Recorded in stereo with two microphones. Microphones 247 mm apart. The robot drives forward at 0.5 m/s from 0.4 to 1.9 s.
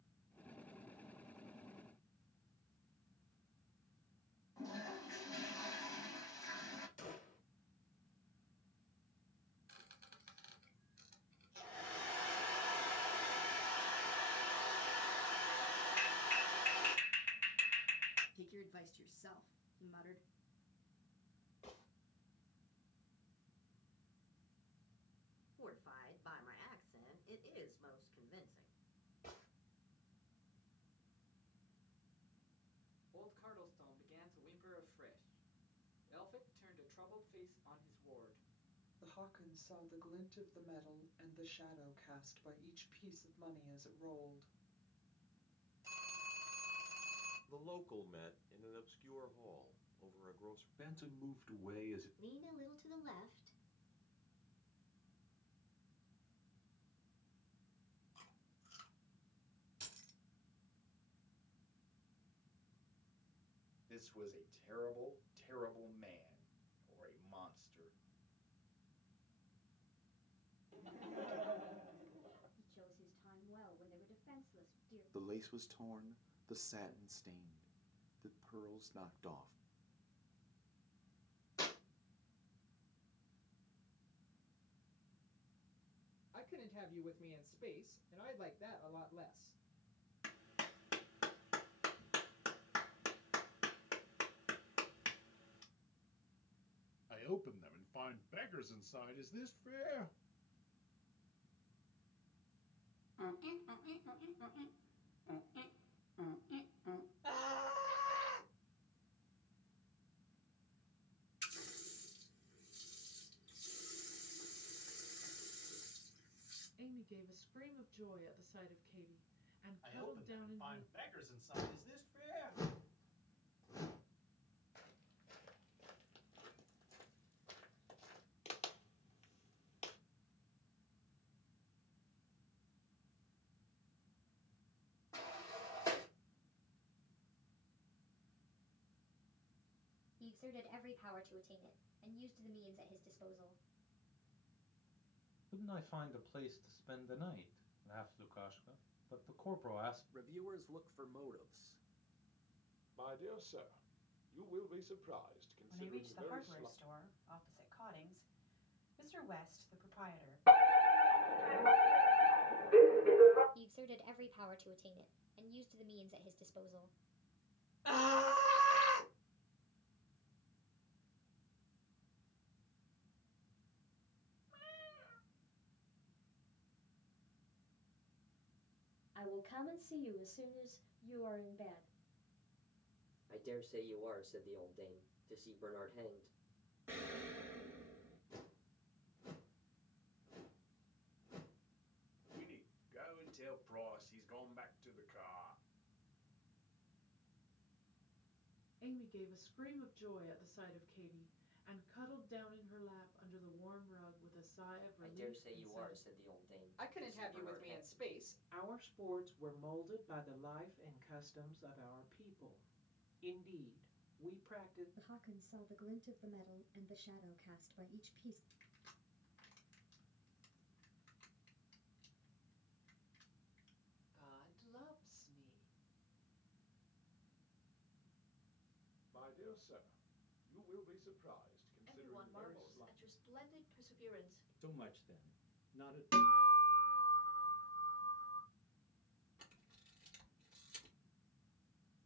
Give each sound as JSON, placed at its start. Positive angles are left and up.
{"t": 4.6, "sound": "a toilet flushing", "side_deg": 15, "distance_m": 0.7}
{"t": 7.0, "sound": "a gunshot", "side_deg": 30, "distance_m": 0.5}
{"t": 9.7, "sound": "a squeak", "side_deg": -35, "distance_m": 1.0}
{"t": 11.6, "sound": "a hair dryer", "side_deg": 5, "distance_m": 1.2}
{"t": 16.0, "sound": "a clap", "side_deg": 5, "distance_m": 1.9}
{"t": 18.4, "sound": "a woman speaking", "side_deg": 45, "distance_m": 1.0}
{"t": 21.6, "sound": "a gunshot", "side_deg": 25, "distance_m": 1.0}
{"t": 25.6, "sound": "a woman speaking", "side_deg": 65, "distance_m": 0.9}
{"t": 29.2, "sound": "a gunshot", "side_deg": 30, "distance_m": 2.5}
{"t": 33.1, "sound": "a man speaking", "side_deg": 40, "distance_m": 1.9}
{"t": 39.0, "sound": "a woman speaking", "side_deg": 5, "distance_m": 1.6}
{"t": 45.8, "sound": "a phone ringing", "side_deg": -10, "distance_m": 1.3}
{"t": 47.5, "sound": "a man speaking", "side_deg": 5, "distance_m": 0.6}
{"t": 50.8, "sound": "a man speaking", "side_deg": 5, "distance_m": 1.2}
{"t": 52.2, "sound": "a woman speaking", "side_deg": 55, "distance_m": 1.2}
{"t": 58.1, "sound": "chewing", "side_deg": 25, "distance_m": 1.0}
{"t": 59.8, "sound": "keys jangling", "side_deg": -75, "distance_m": 0.7}
{"t": 63.9, "sound": "a man speaking", "side_deg": 0, "distance_m": 1.5}
{"t": 70.7, "sound": "laughter", "side_deg": -25, "distance_m": 0.6}
{"t": 72.6, "sound": "a woman speaking", "side_deg": 40, "distance_m": 1.2}
{"t": 75.1, "sound": "a man speaking", "side_deg": -15, "distance_m": 0.5}
{"t": 81.6, "sound": "tearing paper", "side_deg": 10, "distance_m": 1.0}
{"t": 86.3, "sound": "a woman speaking", "side_deg": 30, "distance_m": 0.7}
{"t": 90.2, "sound": "a clap", "side_deg": 55, "distance_m": 0.9}
{"t": 97.1, "sound": "a man speaking", "side_deg": 40, "distance_m": 0.5}
{"t": 103.2, "sound": "a squeak", "side_deg": 55, "distance_m": 0.7}
{"t": 107.2, "sound": "a scream", "side_deg": 15, "distance_m": 2.5}
{"t": 111.4, "sound": "a running tap", "side_deg": 45, "distance_m": 2.0}
{"t": 116.8, "sound": "a woman speaking", "side_deg": -40, "distance_m": 0.8}
{"t": 119.8, "sound": "a man speaking", "side_deg": 10, "distance_m": 2.5}
{"t": 121.5, "sound": "a whoosh", "side_deg": 10, "distance_m": 0.6}
{"t": 124.8, "sound": "footsteps", "side_deg": 40, "distance_m": 1.1}
{"t": 128.4, "sound": "a crack", "side_deg": 25, "distance_m": 0.7}
{"t": 135.1, "sound": "a sliding door", "side_deg": 10, "distance_m": 1.2}
{"t": 140.2, "sound": "a woman speaking", "side_deg": -5, "distance_m": 1.4}
{"t": 145.5, "sound": "a man speaking", "side_deg": 10, "distance_m": 0.6}
{"t": 150.1, "sound": "a man speaking", "side_deg": -10, "distance_m": 0.6}
{"t": 153.0, "sound": "a man speaking", "side_deg": -25, "distance_m": 0.7}
{"t": 155.7, "sound": "a woman speaking", "side_deg": 15, "distance_m": 2.5}
{"t": 160.5, "sound": "a fire alarm", "side_deg": -10, "distance_m": 2.0}
{"t": 163.6, "sound": "a woman speaking", "side_deg": -20, "distance_m": 0.5}
{"t": 167.8, "sound": "a scream", "side_deg": 70, "distance_m": 1.1}
{"t": 174.5, "sound": "a cat meowing", "side_deg": 15, "distance_m": 1.7}
{"t": 179.2, "sound": "a woman speaking", "side_deg": 20, "distance_m": 1.3}
{"t": 183.3, "sound": "a man speaking", "side_deg": -5, "distance_m": 2.0}
{"t": 186.9, "sound": "an explosion", "side_deg": -10, "distance_m": 0.8}
{"t": 188.3, "sound": "a whoosh", "side_deg": 15, "distance_m": 1.4}
{"t": 192.3, "sound": "a man speaking", "side_deg": 0, "distance_m": 1.5}
{"t": 198.8, "sound": "a woman speaking", "side_deg": 40, "distance_m": 1.6}
{"t": 205.0, "sound": "a man speaking", "side_deg": 5, "distance_m": 1.9}
{"t": 206.8, "sound": "a woman speaking", "side_deg": 5, "distance_m": 1.6}
{"t": 208.5, "sound": "a woman speaking", "side_deg": 0, "distance_m": 2.0}
{"t": 215.0, "sound": "a woman speaking", "side_deg": -45, "distance_m": 0.9}
{"t": 218.5, "sound": "crushing", "side_deg": 45, "distance_m": 1.4}
{"t": 224.1, "sound": "a woman speaking", "side_deg": 0, "distance_m": 1.5}
{"t": 229.1, "sound": "a man speaking", "side_deg": 40, "distance_m": 1.1}
{"t": 231.9, "sound": "a woman speaking", "side_deg": 40, "distance_m": 2.5}
{"t": 234.6, "sound": "a man speaking", "side_deg": 45, "distance_m": 0.9}
{"t": 236.1, "sound": "a guitar", "side_deg": -50, "distance_m": 0.9}
{"t": 239.4, "sound": "a camera shutter", "side_deg": -5, "distance_m": 2.0}